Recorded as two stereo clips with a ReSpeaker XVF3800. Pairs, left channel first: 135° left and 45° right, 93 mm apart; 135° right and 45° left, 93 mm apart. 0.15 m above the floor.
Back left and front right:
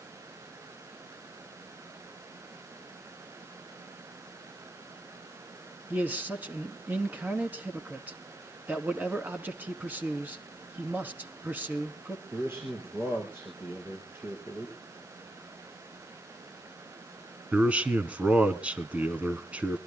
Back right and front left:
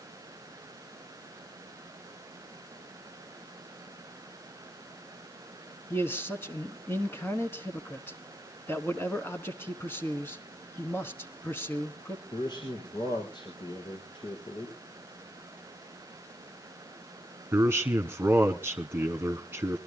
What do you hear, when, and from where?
5.9 s a man speaking: 95° right, 1.3 m
12.3 s a man speaking: 105° right, 3.5 m
17.5 s a man speaking: 15° left, 1.6 m